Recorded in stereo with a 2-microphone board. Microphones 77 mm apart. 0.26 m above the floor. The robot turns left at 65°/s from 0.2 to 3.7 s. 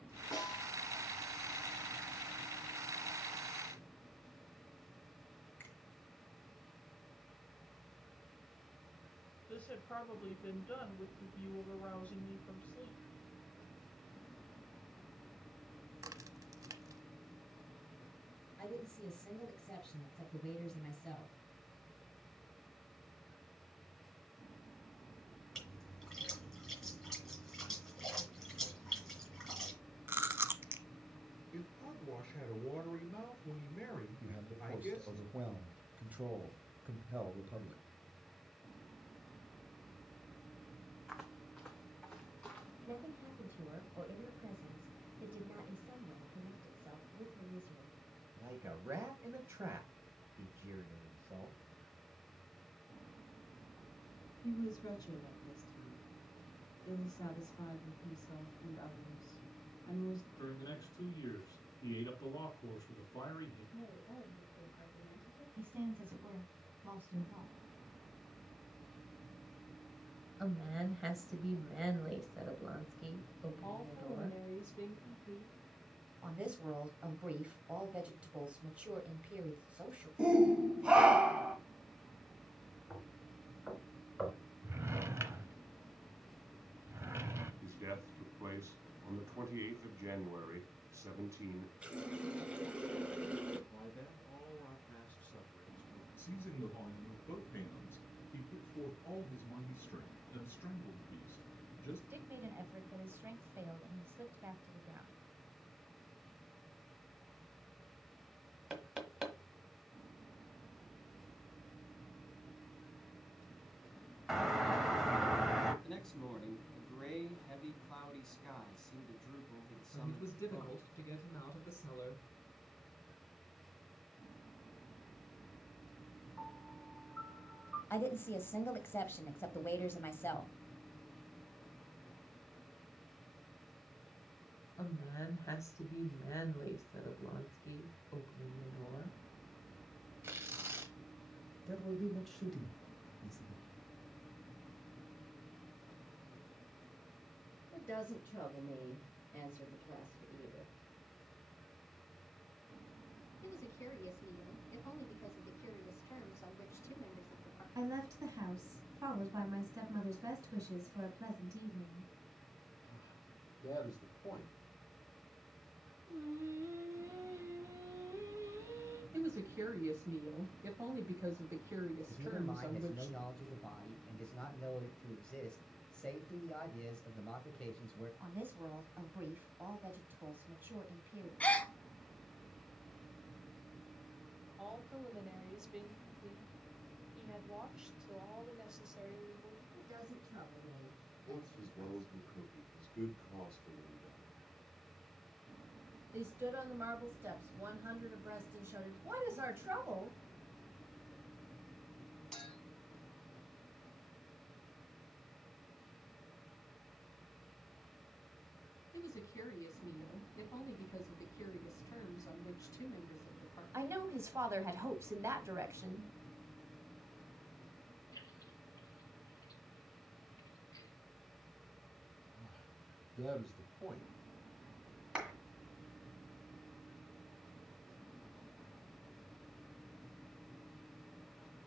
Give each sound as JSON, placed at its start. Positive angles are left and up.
{"t": 0.3, "sound": "a snare drum", "side_deg": 55, "distance_m": 2.5}
{"t": 5.6, "sound": "a finger snap", "side_deg": 25, "distance_m": 2.0}
{"t": 9.5, "sound": "a woman speaking", "side_deg": 20, "distance_m": 0.9}
{"t": 16.0, "sound": "a crack", "side_deg": -55, "distance_m": 0.6}
{"t": 18.6, "sound": "a woman speaking", "side_deg": 15, "distance_m": 4.5}
{"t": 25.6, "sound": "a splash", "side_deg": 5, "distance_m": 3.5}
{"t": 30.1, "sound": "chewing", "side_deg": -35, "distance_m": 0.6}
{"t": 31.5, "sound": "a man speaking", "side_deg": 10, "distance_m": 4.5}
{"t": 34.2, "sound": "a man speaking", "side_deg": -25, "distance_m": 1.2}
{"t": 41.1, "sound": "footsteps", "side_deg": 0, "distance_m": 1.3}
{"t": 42.9, "sound": "a woman speaking", "side_deg": -25, "distance_m": 1.2}
{"t": 48.4, "sound": "a man speaking", "side_deg": -30, "distance_m": 1.2}
{"t": 54.4, "sound": "a woman speaking", "side_deg": 55, "distance_m": 3.0}
{"t": 60.4, "sound": "a man speaking", "side_deg": 55, "distance_m": 3.0}
{"t": 63.7, "sound": "a woman speaking", "side_deg": 60, "distance_m": 3.5}
{"t": 65.6, "sound": "a woman speaking", "side_deg": -30, "distance_m": 2.0}
{"t": 70.4, "sound": "a woman speaking", "side_deg": 0, "distance_m": 1.6}
{"t": 73.6, "sound": "a woman speaking", "side_deg": 25, "distance_m": 1.5}
{"t": 76.2, "sound": "a woman speaking", "side_deg": -15, "distance_m": 1.6}
{"t": 80.2, "sound": "a shout", "side_deg": -15, "distance_m": 1.2}
{"t": 82.9, "sound": "knocking", "side_deg": 5, "distance_m": 2.5}
{"t": 84.6, "sound": "a drawer", "side_deg": -35, "distance_m": 0.8}
{"t": 87.6, "sound": "a man speaking", "side_deg": -40, "distance_m": 2.0}
{"t": 91.8, "sound": "a running tap", "side_deg": -15, "distance_m": 0.9}
{"t": 93.7, "sound": "a man speaking", "side_deg": 20, "distance_m": 3.0}
{"t": 96.2, "sound": "a man speaking", "side_deg": 30, "distance_m": 3.5}
{"t": 102.1, "sound": "a woman speaking", "side_deg": -30, "distance_m": 1.2}
{"t": 108.7, "sound": "knocking", "side_deg": -5, "distance_m": 1.5}
{"t": 114.3, "sound": "a doorbell", "side_deg": -5, "distance_m": 1.3}
{"t": 115.8, "sound": "a man speaking", "side_deg": 5, "distance_m": 1.9}
{"t": 119.9, "sound": "a man speaking", "side_deg": 35, "distance_m": 3.0}
{"t": 126.4, "sound": "a piano", "side_deg": 10, "distance_m": 2.5}
{"t": 127.9, "sound": "a woman speaking", "side_deg": 30, "distance_m": 1.1}
{"t": 134.8, "sound": "a woman speaking", "side_deg": 45, "distance_m": 1.7}
{"t": 140.2, "sound": "tearing paper", "side_deg": -35, "distance_m": 1.2}
{"t": 141.7, "sound": "a man speaking", "side_deg": 0, "distance_m": 1.5}
{"t": 147.7, "sound": "a woman speaking", "side_deg": 30, "distance_m": 4.0}
{"t": 153.4, "sound": "a woman speaking", "side_deg": 40, "distance_m": 1.8}
{"t": 157.8, "sound": "a woman speaking", "side_deg": -45, "distance_m": 2.5}
{"t": 162.8, "sound": "a man speaking", "side_deg": 50, "distance_m": 4.0}
{"t": 166.1, "sound": "singing", "side_deg": -40, "distance_m": 1.5}
{"t": 169.1, "sound": "a woman speaking", "side_deg": -35, "distance_m": 1.5}
{"t": 172.1, "sound": "a man speaking", "side_deg": 10, "distance_m": 1.0}
{"t": 178.2, "sound": "a woman speaking", "side_deg": -30, "distance_m": 1.8}
{"t": 181.4, "sound": "a gasp", "side_deg": 20, "distance_m": 0.6}
{"t": 184.6, "sound": "a woman speaking", "side_deg": -10, "distance_m": 1.0}
{"t": 189.7, "sound": "a woman speaking", "side_deg": -55, "distance_m": 3.0}
{"t": 191.3, "sound": "a man speaking", "side_deg": 15, "distance_m": 4.0}
{"t": 196.1, "sound": "a woman speaking", "side_deg": -30, "distance_m": 1.4}
{"t": 202.3, "sound": "a clink", "side_deg": 10, "distance_m": 3.5}
{"t": 208.9, "sound": "a woman speaking", "side_deg": 50, "distance_m": 2.0}
{"t": 213.7, "sound": "a woman speaking", "side_deg": -40, "distance_m": 1.3}
{"t": 218.1, "sound": "keys jangling", "side_deg": 55, "distance_m": 4.5}
{"t": 222.3, "sound": "a man speaking", "side_deg": 5, "distance_m": 1.3}
{"t": 225.2, "sound": "a clap", "side_deg": -10, "distance_m": 2.0}